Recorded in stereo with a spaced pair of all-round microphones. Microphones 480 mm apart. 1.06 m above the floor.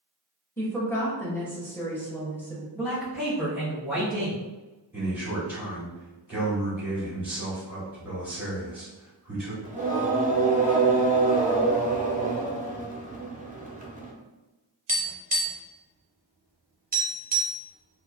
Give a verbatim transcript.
He forgot the necessary slowness of black paper and white ink. In a short time, Gelimer gave himself up to Belisarius, who took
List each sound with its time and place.
0.6 s a woman speaking: 5° left (ahead or behind), 1.2 m
2.8 s a man speaking: 5° right (ahead or behind), 1.1 m
4.9 s a man speaking: 5° right (ahead or behind), 1.8 m
9.6 s singing: 15° right (ahead or behind), 0.6 m
14.9 s tapping: 20° right (ahead or behind), 0.7 m